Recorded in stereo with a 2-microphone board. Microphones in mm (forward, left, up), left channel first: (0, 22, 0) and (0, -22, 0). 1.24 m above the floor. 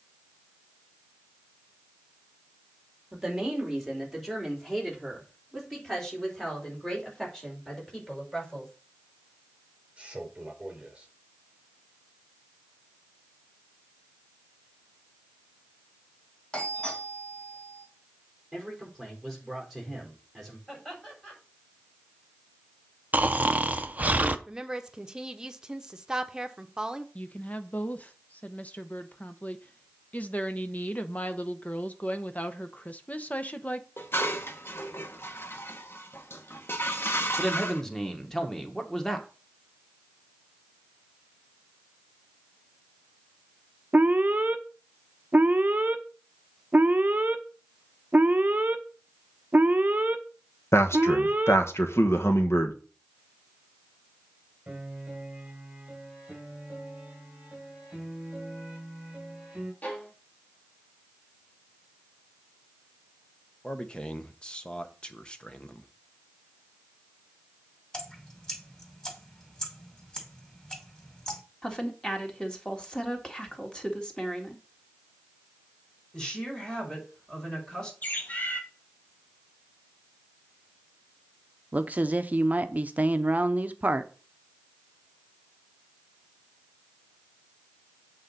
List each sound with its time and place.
3.1 s a woman speaking: 10° right (ahead or behind), 2.5 m; by 8.7 s 15° left (ahead or behind), 5 m
10.0 s a man speaking: 25° right (ahead or behind), 4.5 m
16.5 s a doorbell: 25° left (ahead or behind), 2.5 m
18.5 s a man speaking: centre (ahead or behind), 4.5 m
20.7 s laughter: 10° left (ahead or behind), 5.5 m
23.1 s snoring: 35° right (ahead or behind), 0.5 m
24.5 s a woman speaking: 15° right (ahead or behind), 0.8 m
27.1 s a woman speaking: 35° left (ahead or behind), 0.9 m
34.0 s dishes clattering: 60° left (ahead or behind), 0.9 m
37.4 s a man speaking: 10° left (ahead or behind), 1.3 m
43.9 s an alarm: 40° right (ahead or behind), 0.7 m
50.7 s a man speaking: 75° left (ahead or behind), 1.2 m
54.7 s a piano: 25° right (ahead or behind), 4 m
59.8 s a violin: 40° left (ahead or behind), 2.5 m
63.6 s a man speaking: 20° left (ahead or behind), 0.9 m
67.9 s dripping: 15° left (ahead or behind), 2 m
71.6 s a woman speaking: 20° left (ahead or behind), 1.7 m
76.1 s a woman speaking: 15° left (ahead or behind), 5.5 m
78.0 s a bird: 40° left (ahead or behind), 1.4 m
81.7 s a man speaking: 35° right (ahead or behind), 0.6 m